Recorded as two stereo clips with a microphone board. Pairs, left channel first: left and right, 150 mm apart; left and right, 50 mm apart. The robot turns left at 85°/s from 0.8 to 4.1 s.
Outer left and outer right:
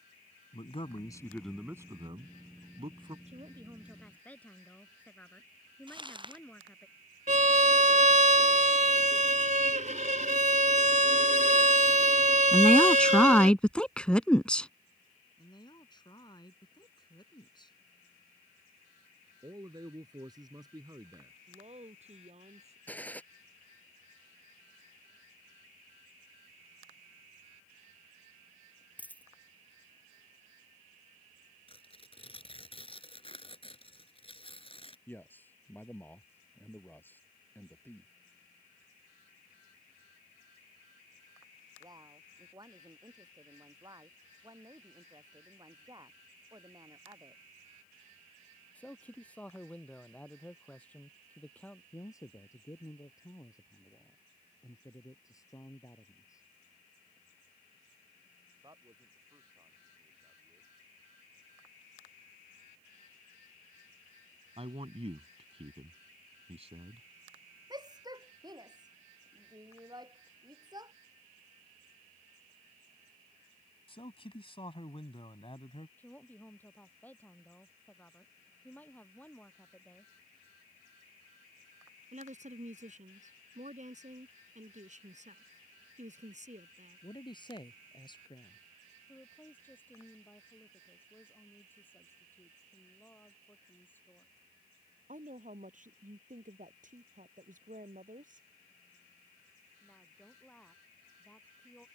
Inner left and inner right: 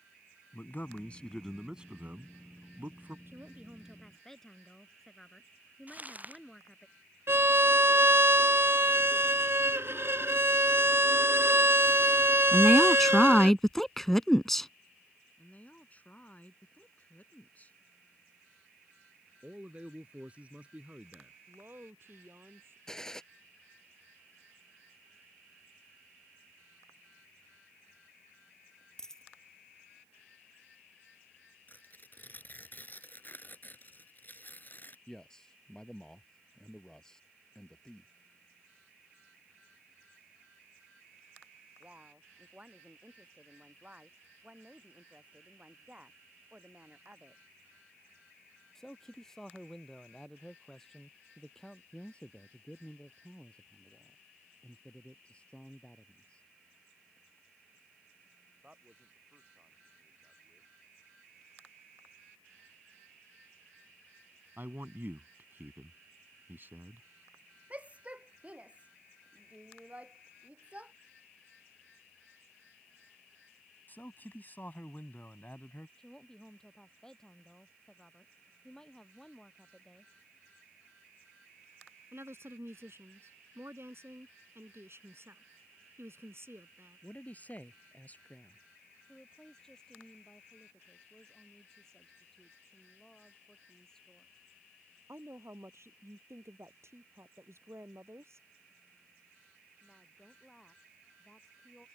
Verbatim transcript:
Montgomery, seated in the midst of them, looked from... She won't be home till past bedtime, though, said Robert. We might have one more carpet. And they all tried, but they couldn't. And they all tried, but they couldn't. All available forces must be hurried back. Slow to yawn. Yes, by the moth, and the rust, and the thief. Well, if one isn't interested in one's life, one may be interested in one's death, or the manner of it. So Kitty saw her window and added her question to the Count. He also built a good number of towers upon the wall, and fitted it to strong battlements. That wasn't the first time he made that wish. I want you to keep him, he said. Mister Venus, do you like pizza? So Kitty saw her window and added her. She won't be home till past bedtime, though, said Robert. We might have one more carpet day. Another set of musicians, more dancing, and Goosh himself. He was concealed there. What did he say? Asked Graham. To replace Justinian by Philippicus was only to substitute some log working store. I know how much you think of that teapot that was grandmother's. Now don't laugh. That's pure.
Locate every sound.
0.5 s a man speaking: 60° left; by 3.2 s 140° right
3.3 s a woman speaking: 120° right; by 6.9 s 170° left
5.9 s crumpling: 35° right (ahead or behind)
7.3 s a violin: 60° right (ahead or behind)
12.5 s a woman speaking: 5° left (ahead or behind)
15.4 s a woman speaking: 30° left (ahead or behind)
19.4 s a man speaking: 30° right (ahead or behind)
21.5 s a woman speaking: 50° right (ahead or behind)
22.9 s a gunshot: 10° left (ahead or behind)
29.0 s a dropped coin: 10° left (ahead or behind)
31.7 s tearing paper: 40° left (ahead or behind)
35.1 s a man speaking: 15° left (ahead or behind)
41.8 s a woman speaking: 30° right (ahead or behind)
48.8 s a man speaking: 10° left (ahead or behind)
51.9 s a man speaking: 25° left (ahead or behind)
58.6 s a man speaking: 30° right (ahead or behind)
64.6 s a man speaking: 45° right (ahead or behind)
67.7 s a shout: 30° right (ahead or behind)
73.9 s a man speaking: 40° left (ahead or behind)
76.0 s a woman speaking: 10° left (ahead or behind)
82.1 s a woman speaking: 60° right (ahead or behind)
87.0 s a man speaking: 35° left (ahead or behind)
89.1 s a woman speaking: 15° left (ahead or behind)
95.1 s a woman speaking: 65° right (ahead or behind)
99.8 s a woman speaking: 10° left (ahead or behind)